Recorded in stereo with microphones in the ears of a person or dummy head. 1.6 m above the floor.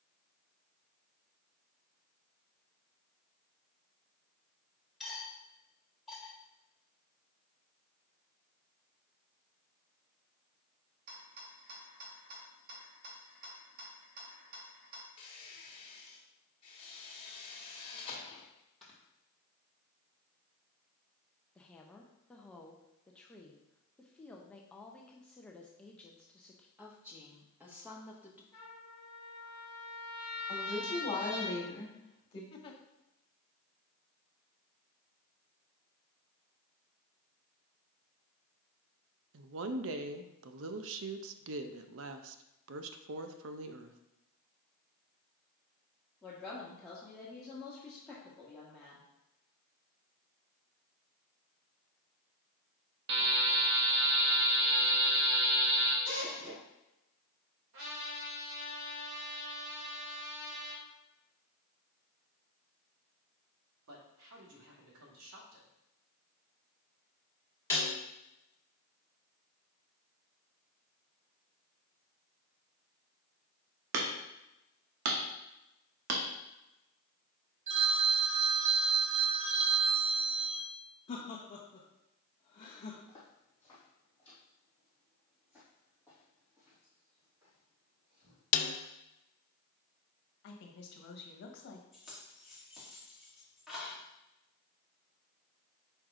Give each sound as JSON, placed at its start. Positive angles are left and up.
{"t": 5.0, "sound": "cutlery clinking", "side_deg": 0, "distance_m": 1.3}
{"t": 11.1, "sound": "a rattle", "side_deg": -50, "distance_m": 1.6}
{"t": 15.2, "sound": "a squeak", "side_deg": 35, "distance_m": 1.6}
{"t": 18.8, "sound": "snoring", "side_deg": 5, "distance_m": 1.8}
{"t": 21.6, "sound": "a woman speaking", "side_deg": 5, "distance_m": 0.6}
{"t": 26.8, "sound": "a woman speaking", "side_deg": -5, "distance_m": 1.5}
{"t": 28.5, "sound": "a trumpet", "side_deg": 0, "distance_m": 3.5}
{"t": 30.5, "sound": "a woman speaking", "side_deg": 25, "distance_m": 2.0}
{"t": 32.5, "sound": "a giggle", "side_deg": 25, "distance_m": 0.7}
{"t": 39.3, "sound": "a woman speaking", "side_deg": -70, "distance_m": 0.6}
{"t": 46.2, "sound": "a woman speaking", "side_deg": 10, "distance_m": 1.5}
{"t": 53.1, "sound": "a buzzer", "side_deg": -60, "distance_m": 1.3}
{"t": 56.0, "sound": "a drill", "side_deg": -65, "distance_m": 3.5}
{"t": 57.7, "sound": "a trumpet", "side_deg": -65, "distance_m": 3.0}
{"t": 63.9, "sound": "a man speaking", "side_deg": -80, "distance_m": 1.8}
{"t": 67.7, "sound": "a snare drum", "side_deg": 15, "distance_m": 2.5}
{"t": 73.9, "sound": "hammering", "side_deg": -65, "distance_m": 0.8}
{"t": 77.7, "sound": "a phone ringing", "side_deg": -35, "distance_m": 0.7}
{"t": 81.1, "sound": "laughter", "side_deg": 25, "distance_m": 0.9}
{"t": 83.1, "sound": "footsteps", "side_deg": 15, "distance_m": 3.5}
{"t": 88.5, "sound": "a snare drum", "side_deg": 45, "distance_m": 0.6}
{"t": 90.4, "sound": "a woman speaking", "side_deg": 55, "distance_m": 1.3}
{"t": 91.9, "sound": "keys jangling", "side_deg": -5, "distance_m": 2.5}